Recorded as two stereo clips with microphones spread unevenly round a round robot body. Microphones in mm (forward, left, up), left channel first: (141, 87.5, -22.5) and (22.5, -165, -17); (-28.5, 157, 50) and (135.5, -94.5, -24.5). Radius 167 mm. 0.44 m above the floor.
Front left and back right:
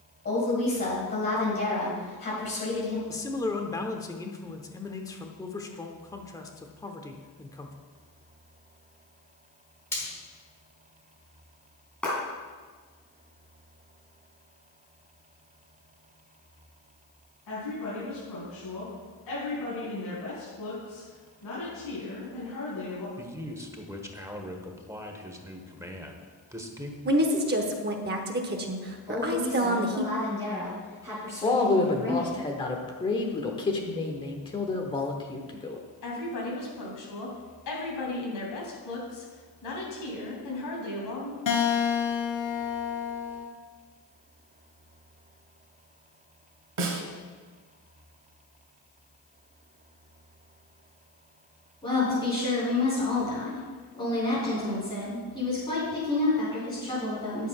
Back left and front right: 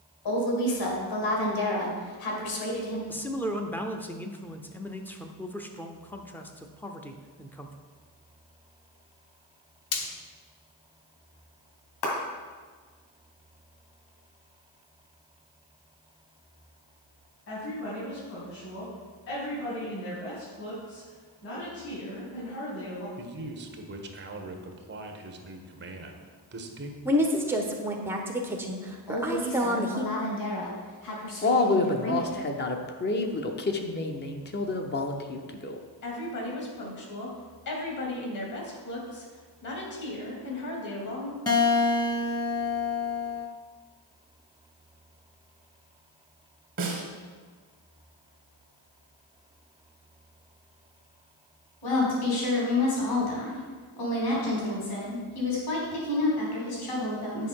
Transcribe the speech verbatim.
Old Louisa, the lavandera, had persuaded him. A similar unbalancing influence emanates from overstrong contrasts of poverty and comfort. Everybody was punctual, everybody in their best looks, not a tear, and hardly a look. The ease to which Alaric applied his new command, distinct. When Missus Joseph went back to the kitchen, her eyes fell on the heap. Probably her boss had not a brave little kitchen maid named Tilda volunteered to go. Everybody was punctual, everybody in their best looks, not a tear, and hardly a long. Well, to be sure, we must all die. Only that gentleman said he was quite picking up after his trouble about Missus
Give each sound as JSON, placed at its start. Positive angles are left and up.
{"t": 0.2, "sound": "a woman speaking", "azimuth_deg": 125, "distance_m": 2.5}
{"t": 3.1, "sound": "a man speaking", "azimuth_deg": 10, "distance_m": 0.8}
{"t": 9.9, "sound": "frying", "azimuth_deg": 140, "distance_m": 1.2}
{"t": 12.0, "sound": "a clap", "azimuth_deg": 150, "distance_m": 2.5}
{"t": 17.5, "sound": "a woman speaking", "azimuth_deg": 80, "distance_m": 4.0}
{"t": 23.2, "sound": "a man speaking", "azimuth_deg": -40, "distance_m": 1.4}
{"t": 27.1, "sound": "a woman speaking", "azimuth_deg": -110, "distance_m": 0.9}
{"t": 29.1, "sound": "a woman speaking", "azimuth_deg": 165, "distance_m": 4.0}
{"t": 31.4, "sound": "a man speaking", "azimuth_deg": 95, "distance_m": 0.9}
{"t": 36.0, "sound": "a woman speaking", "azimuth_deg": 95, "distance_m": 3.0}
{"t": 41.5, "sound": "a guitar", "azimuth_deg": 45, "distance_m": 1.4}
{"t": 46.8, "sound": "a snare drum", "azimuth_deg": -110, "distance_m": 1.7}
{"t": 51.8, "sound": "a woman speaking", "azimuth_deg": 140, "distance_m": 4.5}